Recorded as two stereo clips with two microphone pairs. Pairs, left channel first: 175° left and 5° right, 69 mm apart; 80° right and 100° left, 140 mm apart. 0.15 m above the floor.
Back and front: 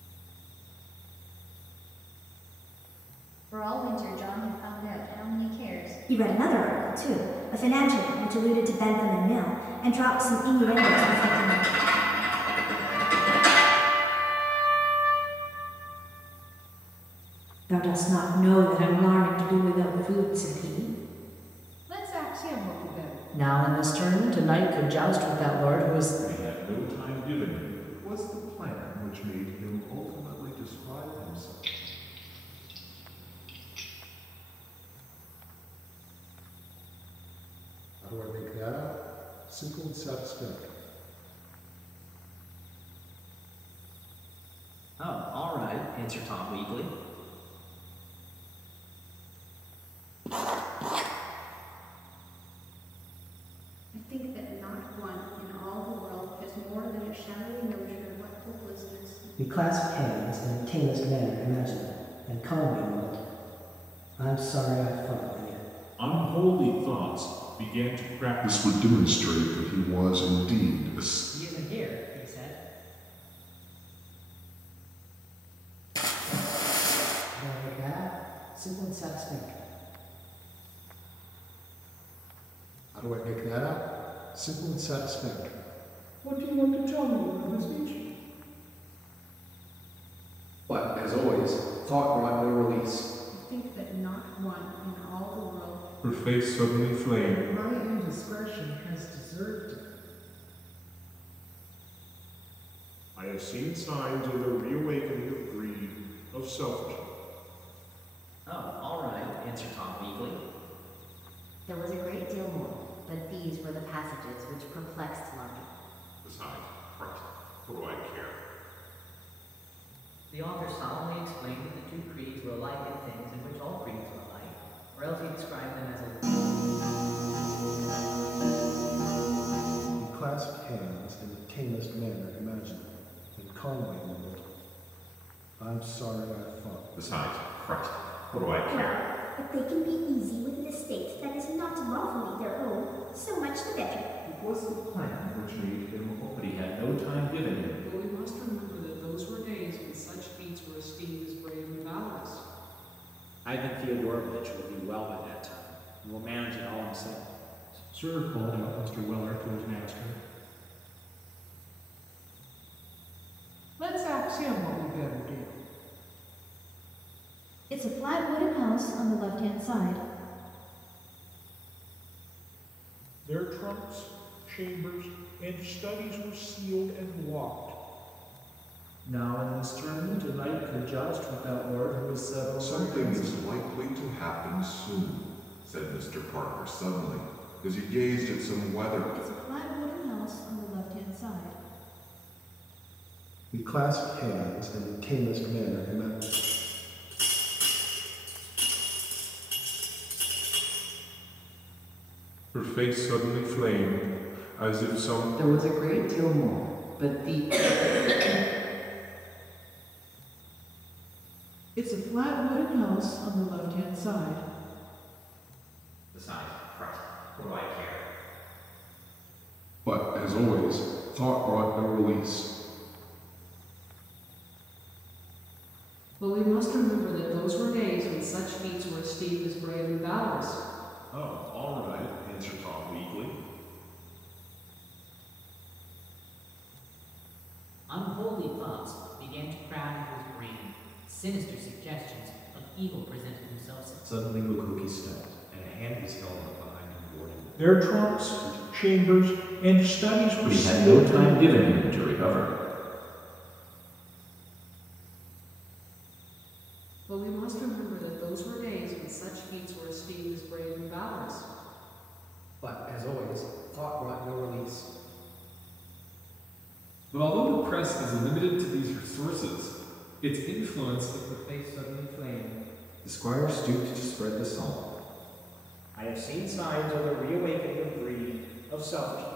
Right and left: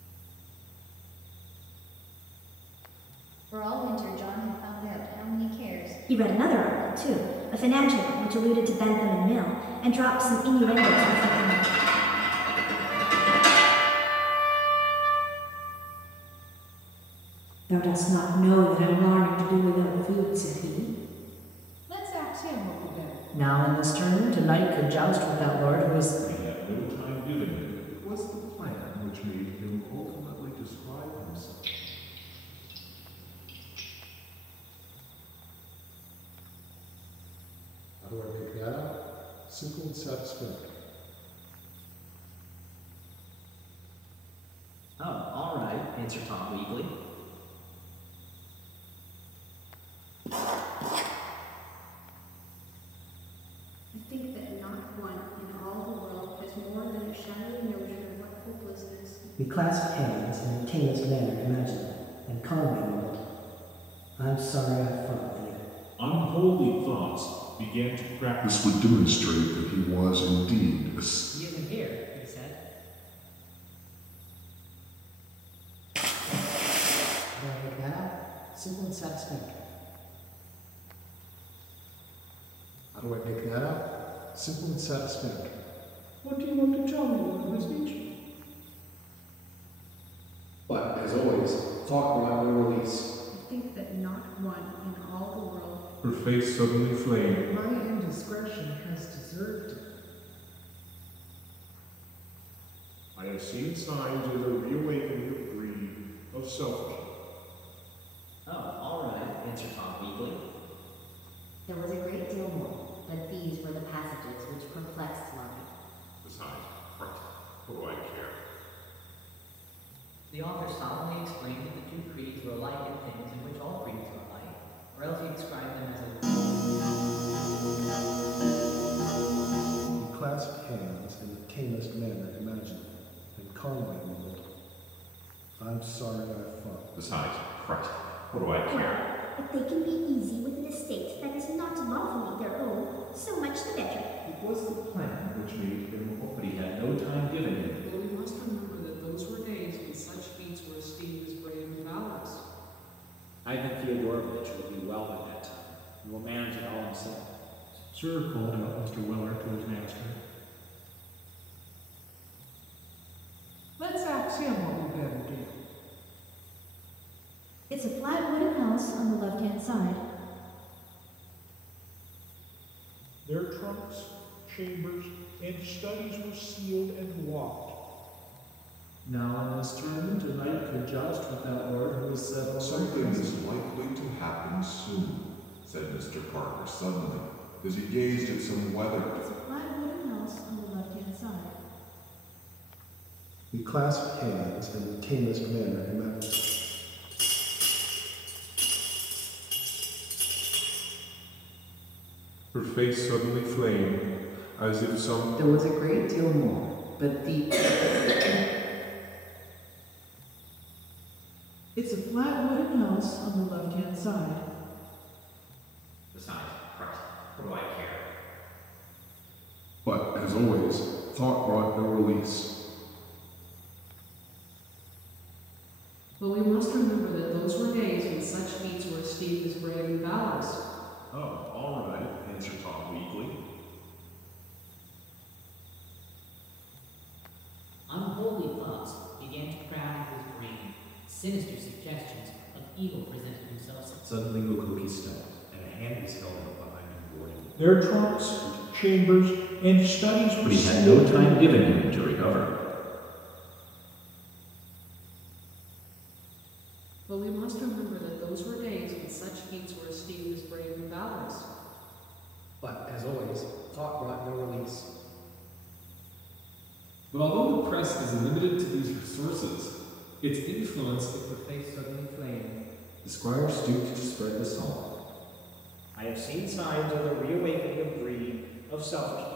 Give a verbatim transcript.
For all winter, John had found out how many cares. He read another article, too, a financial one which alluded to Bentham and Mill, and dropped some innuendos reflecting. Thou dost not know that I'm learning to do without food, said he. Let's ask him what we do. Now in this turn, tonight could joust with that lord who is... We had no time given him. It was the plan which made him ultimately describe himself. How do I make that up? Simple and satisfactory. Oh, all right, answered Tom weakly. I think that not one in all the world has more than a shadowy notion of what hopelessness. He clasped hands in the tamest manner imaginable, and calmly murmured, I'm sorry I followed you. Unholy thoughts began to crack. This would demonstrate that he was indeed a... He isn't here, he said. Like that, simple and satisfactory. How do I make that up? Simple and satisfactory. What do you want to tell me about his speech? But, as always, thought brought no release. I think that not one in all the world. Her face suddenly flamed. My indiscretion has deserved it. I have seen signs of the reawakening of greed, of selfishness. Oh, all right, answered Tom weakly. There was a great deal more, but these were the passages which perplexed Larkin. Besides, right, what do I care? The author solemnly explained that the two creeds were alike in things in which all creeds are alike, or else he described them as a... He clasped hands in the tamest manner imaginable, and calmly mumbled, I'm sorry I fought. Besides, Christ, what do I care? Well, if they can be easy with an estate that is not lawfully their own, so much the better. It was the plan which made him hope, but he had no time given him. Well, we must remember that those were days when such feats were esteemed as brave and valorous. Ivan Theodorovich will be well by that time. He will manage it all himself. Sir, called out Mister Weller to his master. Let's ask him what we better do. It's a flat wooden house on the left-hand side. Their trunks, chambers, and studies were sealed and locked. Now in this turn, tonight could joust with that lord who was settled. Something is likely to happen soon, said Mister Parker suddenly, as he gazed at some weather. It's a flat wooden house on the left-hand side. He clasped hands in the tamest manner imaginable. Her face suddenly flamed, as if some... There was a great deal more, but the... It's a flat wooden house on the left-hand side. Besides, Christ, what do I care? But, as always, thought brought no release. Well, we must remember that those were days when such feats were esteemed as brave and valorous. Oh, all right, answered Tom weakly. Unholy thoughts began to crowd into his brain. Sinister suggestions of evil presented themselves. Suddenly Mukoki stopped, and a hand was held up behind him, warning. Their trunks, chambers, and studies were sealed. He had no time given him to recover. But we must remember that those were days when such feats were esteemed as brave and valorous. But, as always, thought brought no release. But although the press is limited to these resources, its influence... The face suddenly flamed. The squire stooped to spread the psalm. I have seen signs of the reawakening of greed, of selfishness.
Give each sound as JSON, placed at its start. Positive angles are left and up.
{"t": 3.5, "sound": "a woman speaking", "azimuth_deg": 150, "distance_m": 2.0}
{"t": 6.1, "sound": "a woman speaking", "azimuth_deg": 180, "distance_m": 1.5}
{"t": 10.6, "sound": "a rattle", "azimuth_deg": -140, "distance_m": 1.7}
{"t": 12.9, "sound": "a trumpet", "azimuth_deg": -175, "distance_m": 1.5}
{"t": 17.7, "sound": "a woman speaking", "azimuth_deg": -105, "distance_m": 2.0}
{"t": 21.9, "sound": "a woman speaking", "azimuth_deg": -70, "distance_m": 1.4}
{"t": 23.3, "sound": "a man speaking", "azimuth_deg": -95, "distance_m": 1.2}
{"t": 26.2, "sound": "a man speaking", "azimuth_deg": -105, "distance_m": 1.4}
{"t": 27.9, "sound": "a man speaking", "azimuth_deg": -65, "distance_m": 1.9}
{"t": 31.6, "sound": "keys jangling", "azimuth_deg": 80, "distance_m": 0.9}
{"t": 38.0, "sound": "a man speaking", "azimuth_deg": -45, "distance_m": 1.9}
{"t": 45.0, "sound": "a man speaking", "azimuth_deg": 105, "distance_m": 1.1}
{"t": 50.3, "sound": "writing", "azimuth_deg": 70, "distance_m": 0.7}
{"t": 53.9, "sound": "a woman speaking", "azimuth_deg": -35, "distance_m": 1.8}
{"t": 59.4, "sound": "a man speaking", "azimuth_deg": -135, "distance_m": 1.2}
{"t": 66.0, "sound": "a man speaking", "azimuth_deg": -85, "distance_m": 1.8}
{"t": 68.4, "sound": "a man speaking", "azimuth_deg": -35, "distance_m": 1.0}
{"t": 71.3, "sound": "a man speaking", "azimuth_deg": -20, "distance_m": 1.0}
{"t": 76.0, "sound": "a splash", "azimuth_deg": -175, "distance_m": 0.6}
{"t": 77.3, "sound": "a man speaking", "azimuth_deg": 10, "distance_m": 1.4}
{"t": 82.9, "sound": "a man speaking", "azimuth_deg": -75, "distance_m": 1.1}
{"t": 86.2, "sound": "a man speaking", "azimuth_deg": -150, "distance_m": 2.5}
{"t": 90.7, "sound": "a man speaking", "azimuth_deg": -70, "distance_m": 2.5}
{"t": 93.3, "sound": "a woman speaking", "azimuth_deg": 175, "distance_m": 1.4}
{"t": 96.0, "sound": "a man speaking", "azimuth_deg": 110, "distance_m": 1.3}
{"t": 97.5, "sound": "a woman speaking", "azimuth_deg": -15, "distance_m": 1.3}
{"t": 103.2, "sound": "a man speaking", "azimuth_deg": 75, "distance_m": 1.2}
{"t": 108.5, "sound": "a man speaking", "azimuth_deg": -95, "distance_m": 2.0}
{"t": 111.7, "sound": "a woman speaking", "azimuth_deg": -100, "distance_m": 1.3}
{"t": 116.2, "sound": "a man speaking", "azimuth_deg": -35, "distance_m": 1.9}
{"t": 120.3, "sound": "a man speaking", "azimuth_deg": -135, "distance_m": 2.0}
{"t": 126.2, "sound": "a piano", "azimuth_deg": 5, "distance_m": 0.7}
{"t": 130.0, "sound": "a man speaking", "azimuth_deg": 160, "distance_m": 1.1}
{"t": 137.0, "sound": "a man speaking", "azimuth_deg": 150, "distance_m": 2.0}
{"t": 138.7, "sound": "a woman speaking", "azimuth_deg": 15, "distance_m": 1.6}
{"t": 144.3, "sound": "a man speaking", "azimuth_deg": 180, "distance_m": 1.6}
{"t": 146.4, "sound": "a man speaking", "azimuth_deg": 150, "distance_m": 1.3}
{"t": 147.8, "sound": "a woman speaking", "azimuth_deg": -50, "distance_m": 1.8}
{"t": 153.4, "sound": "a man speaking", "azimuth_deg": 85, "distance_m": 1.3}
{"t": 157.9, "sound": "a man speaking", "azimuth_deg": 30, "distance_m": 1.8}
{"t": 163.8, "sound": "a woman speaking", "azimuth_deg": -40, "distance_m": 1.1}
{"t": 167.7, "sound": "a woman speaking", "azimuth_deg": 145, "distance_m": 1.0}
{"t": 173.2, "sound": "a man speaking", "azimuth_deg": 70, "distance_m": 1.5}
{"t": 179.1, "sound": "a man speaking", "azimuth_deg": -40, "distance_m": 2.0}
{"t": 182.6, "sound": "a man speaking", "azimuth_deg": -110, "distance_m": 2.0}
{"t": 189.1, "sound": "a woman speaking", "azimuth_deg": 95, "distance_m": 1.1}
{"t": 193.5, "sound": "a man speaking", "azimuth_deg": 130, "distance_m": 1.2}
{"t": 196.2, "sound": "a clink", "azimuth_deg": -40, "distance_m": 1.4}
{"t": 202.5, "sound": "a man speaking", "azimuth_deg": -115, "distance_m": 1.2}
{"t": 205.4, "sound": "a woman speaking", "azimuth_deg": 50, "distance_m": 1.8}
{"t": 207.5, "sound": "a cough", "azimuth_deg": -50, "distance_m": 1.4}
{"t": 211.8, "sound": "a woman speaking", "azimuth_deg": -80, "distance_m": 1.0}
{"t": 216.1, "sound": "a man speaking", "azimuth_deg": -160, "distance_m": 2.0}
{"t": 219.9, "sound": "a man speaking", "azimuth_deg": -40, "distance_m": 1.1}
{"t": 226.2, "sound": "a woman speaking", "azimuth_deg": -145, "distance_m": 1.8}
{"t": 231.1, "sound": "a man speaking", "azimuth_deg": -55, "distance_m": 1.1}
{"t": 237.9, "sound": "a man speaking", "azimuth_deg": -50, "distance_m": 1.8}
{"t": 244.0, "sound": "a man speaking", "azimuth_deg": 40, "distance_m": 1.8}
{"t": 247.6, "sound": "a man speaking", "azimuth_deg": -110, "distance_m": 1.9}
{"t": 250.4, "sound": "a man speaking", "azimuth_deg": -10, "distance_m": 1.9}
{"t": 257.1, "sound": "a woman speaking", "azimuth_deg": 165, "distance_m": 1.7}
{"t": 262.6, "sound": "a man speaking", "azimuth_deg": -155, "distance_m": 2.0}
{"t": 267.1, "sound": "a man speaking", "azimuth_deg": 125, "distance_m": 1.9}
{"t": 271.3, "sound": "a man speaking", "azimuth_deg": 160, "distance_m": 1.3}
{"t": 273.1, "sound": "a man speaking", "azimuth_deg": 95, "distance_m": 1.2}
{"t": 276.0, "sound": "a man speaking", "azimuth_deg": -150, "distance_m": 2.5}